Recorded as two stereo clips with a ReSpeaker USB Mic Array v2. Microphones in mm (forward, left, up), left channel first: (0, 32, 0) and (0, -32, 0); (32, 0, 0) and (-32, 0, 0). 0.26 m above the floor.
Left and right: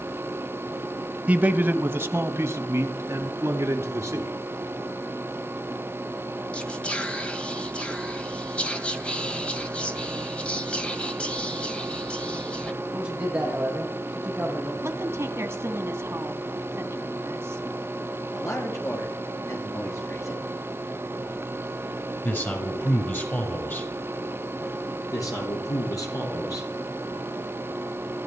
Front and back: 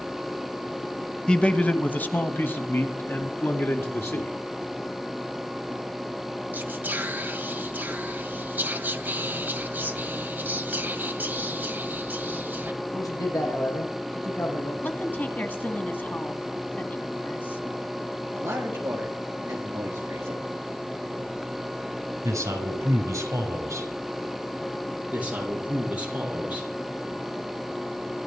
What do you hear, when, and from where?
1.3 s a man speaking: 55° right, 1.2 m; by 4.4 s 50° right, 3.5 m
6.5 s whispering: 145° left, 1.4 m
12.8 s a man speaking: 20° right, 9 m
14.8 s a woman speaking: 55° right, 2 m
18.4 s a man speaking: 130° left, 4.5 m
22.2 s a man speaking: 145° left, 5 m
25.1 s a man speaking: 110° left, 7 m